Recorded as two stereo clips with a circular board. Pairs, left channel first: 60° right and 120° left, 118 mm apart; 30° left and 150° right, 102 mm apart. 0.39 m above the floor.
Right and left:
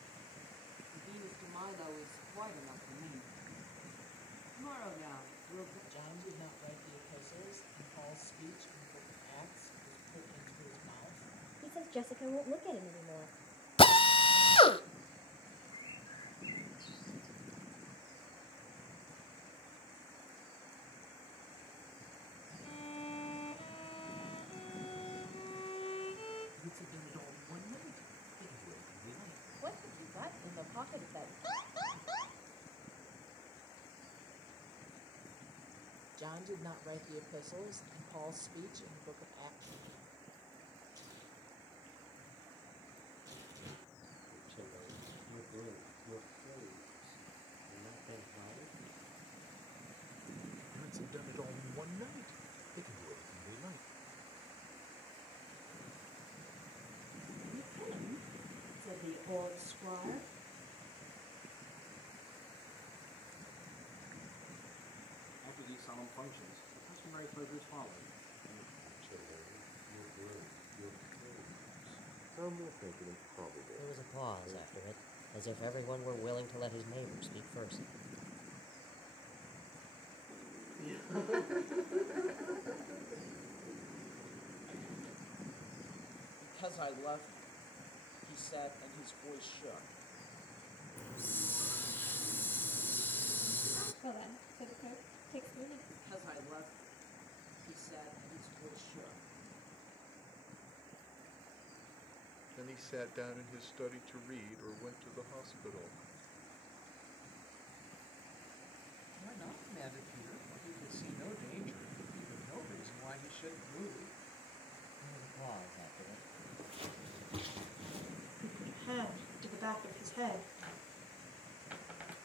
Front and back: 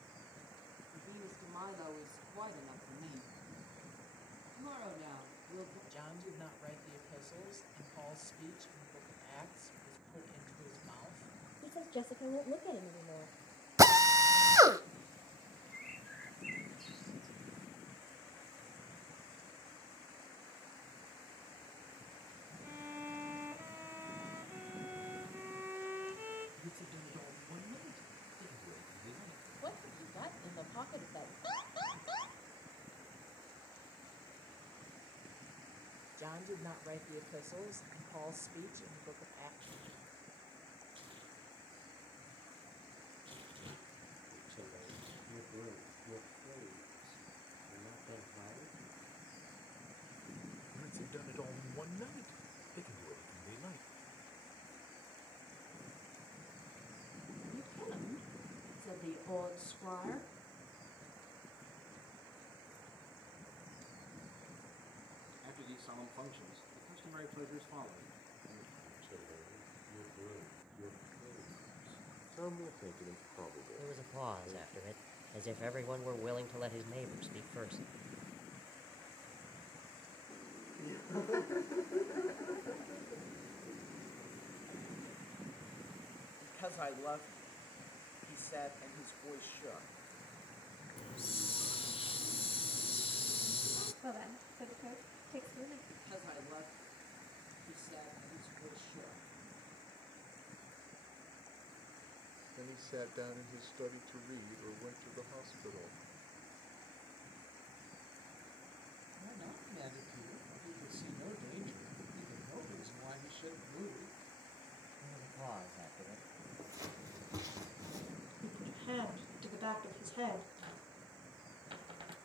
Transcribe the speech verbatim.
Venus de Milo is quite enough for me. Tomorrow now, we'll... John did not write the epistles, and Paul's speech in the book of Acts was put into his mouth. He says Jessica won't look at him anymore. What have you got in the pocket of that? John did not write the epistles, and Paul's speech in the book of Acts. So, your group, your clothes, you're not that high? Knights have done it all in one night. They can do anything they like. You can, said the old squire. After these solemn functions, the customary pleasures followed. Children, your group, your clothes. Some will think it improbable. There was a pause after it, as if everyone were willing to let his neighbor speak first. Because I love you, he said, and his voice shook. Well then, said the coach, take swimming. Because I love you, he said, and his voice shook. Then he sat down in his study to read or went to the hospital. Why not, Navigator? He could see no danger. He could no reason why he shouldn't move. There was a pause after it. He put a hand to the back of his head.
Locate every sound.
0.9 s a woman speaking: 150° left, 3 m; by 5.8 s 125° right, 3 m
5.9 s a woman speaking: 55° right, 2.5 m
11.6 s a woman speaking: 25° left, 1.2 m
13.8 s a drill: 95° right, 1.0 m
15.7 s a bird: 55° right, 1.6 m
22.6 s a violin: 80° right, 1.6 m
26.6 s a man speaking: 175° right, 4 m
29.6 s a woman speaking: 60° left, 2.0 m
31.4 s an alarm: 5° right, 1.8 m
36.2 s a woman speaking: 155° left, 1.2 m
39.6 s tearing paper: 175° left, 7 m
44.3 s a man speaking: 165° left, 8.5 m
50.7 s a man speaking: 80° left, 1.1 m
57.5 s a woman speaking: 110° left, 4 m
60.0 s knocking: 155° left, 9.5 m
65.4 s a man speaking: 115° right, 3.5 m
68.8 s a man speaking: 140° left, 9.5 m
72.3 s a man speaking: 85° left, 1.2 m
73.8 s a man speaking: 75° right, 1.1 m
80.3 s laughter: 45° left, 0.9 m
86.4 s a woman speaking: 35° right, 1.8 m
91.0 s a hiss: 10° left, 1.0 m
94.0 s a woman speaking: 85° right, 2.5 m
95.9 s a woman speaking: 175° left, 4.5 m
102.6 s a man speaking: 155° right, 1.0 m
109.2 s a man speaking: 140° right, 2.5 m
115.0 s a man speaking: 70° right, 1.9 m
116.6 s scissors: 155° left, 6 m
118.4 s a woman speaking: 175° left, 6 m
120.6 s a cupboard door: 165° right, 2.5 m